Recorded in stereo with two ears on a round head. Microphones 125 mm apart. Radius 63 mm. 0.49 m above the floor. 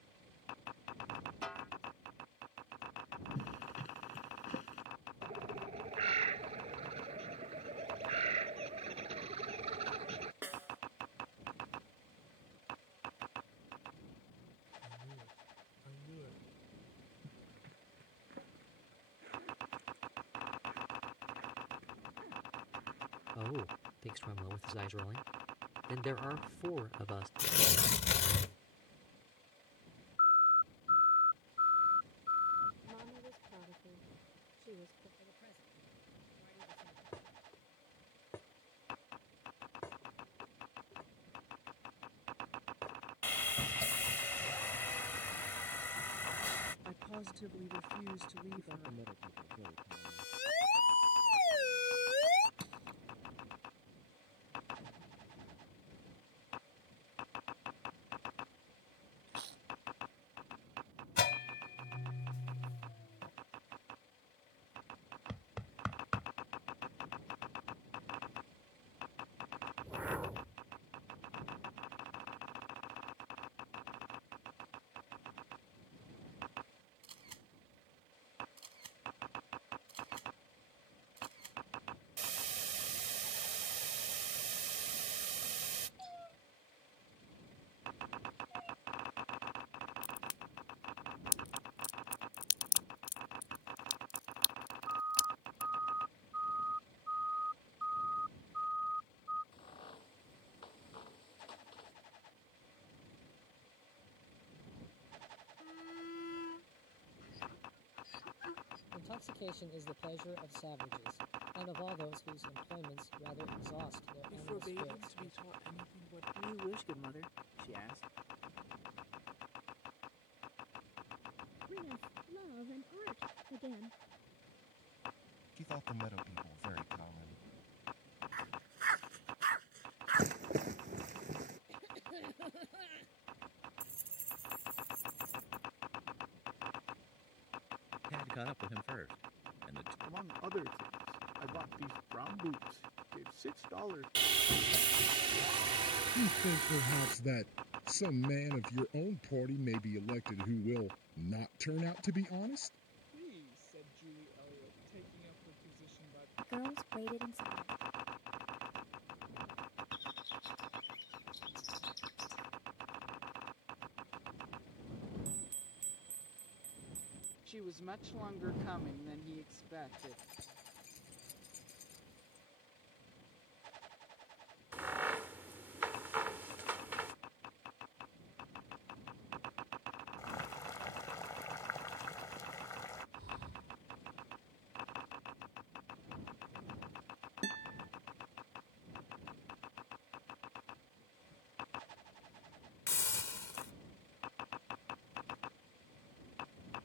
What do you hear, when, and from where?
1.4 s a snare drum: 5° left (ahead or behind)
3.4 s a zipper: 55° left (ahead or behind)
5.2 s a bird: 45° right (ahead or behind)
10.4 s a snare drum: 15° right (ahead or behind)
14.8 s a man speaking: 50° left (ahead or behind)
17.2 s a zipper: 85° right
23.4 s a man speaking: centre (ahead or behind)
27.4 s tearing paper: 45° left (ahead or behind)
30.2 s a siren: 55° left (ahead or behind); by 32.8 s 75° left (ahead or behind)
32.9 s a woman speaking: 35° right (ahead or behind)
35.2 s a man speaking: 75° left (ahead or behind)
37.1 s dishes clattering: 20° left (ahead or behind)
43.2 s sawing: 15° left (ahead or behind)
46.9 s a woman speaking: 5° right (ahead or behind)
48.5 s a man speaking: 55° right (ahead or behind)
49.9 s a siren: 60° left (ahead or behind); by 52.5 s 65° left (ahead or behind)
52.6 s crushing: 30° right (ahead or behind)
59.3 s chewing: 75° right (ahead or behind)
61.2 s a bell: 75° left (ahead or behind)
65.3 s knocking: 5° right (ahead or behind)
69.8 s a whoosh: 10° right (ahead or behind)
77.0 s a camera shutter: 45° right (ahead or behind)
82.2 s a hiss: 50° right (ahead or behind)
86.0 s a cat meowing: 5° right (ahead or behind)
90.0 s a crack: 30° left (ahead or behind)
94.9 s a siren: 15° right (ahead or behind); by 99.4 s centre (ahead or behind)
99.5 s a crack: 35° left (ahead or behind)
105.6 s a shout: 70° left (ahead or behind)
108.9 s a man speaking: 25° left (ahead or behind)
114.3 s a woman speaking: 40° left (ahead or behind)
116.3 s a man speaking: 15° left (ahead or behind)
121.7 s a woman speaking: 40° right (ahead or behind)
125.6 s a man speaking: 55° left (ahead or behind)
128.3 s a dog barking: 70° right (ahead or behind)
130.1 s a rattle: 55° right (ahead or behind)
131.7 s a cough: 45° right (ahead or behind)
133.8 s keys jangling: 15° right (ahead or behind)
138.1 s a man speaking: centre (ahead or behind)
140.1 s a man speaking: 25° right (ahead or behind)
144.2 s sawing: 35° right (ahead or behind)
146.2 s a man speaking: 75° left (ahead or behind)
153.1 s a woman speaking: 80° right
156.4 s a woman speaking: 20° left (ahead or behind)
159.9 s a bird: 25° left (ahead or behind)
165.2 s a bell: 70° right (ahead or behind)
167.5 s a woman speaking: 5° right (ahead or behind)
170.0 s keys jangling: 60° left (ahead or behind)
174.7 s a crack: 15° right (ahead or behind)
180.2 s boiling: 25° left (ahead or behind)
183.2 s breathing: 80° right
187.4 s a guitar: 55° right (ahead or behind)
192.9 s a hiss: 20° left (ahead or behind)